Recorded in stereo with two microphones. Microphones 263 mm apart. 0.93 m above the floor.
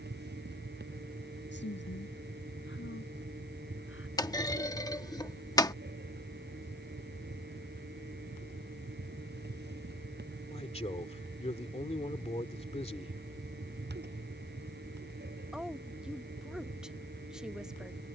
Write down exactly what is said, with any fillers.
信息。By Jove, you're the only one aboard that's busy. Oh, you brute, she whispered.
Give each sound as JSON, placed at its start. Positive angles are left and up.
{"t": 1.5, "sound": "a woman speaking", "side_deg": 45}
{"t": 4.2, "sound": "a clunk", "side_deg": 15}
{"t": 10.5, "sound": "a man speaking", "side_deg": 25}
{"t": 15.5, "sound": "a woman speaking", "side_deg": -5}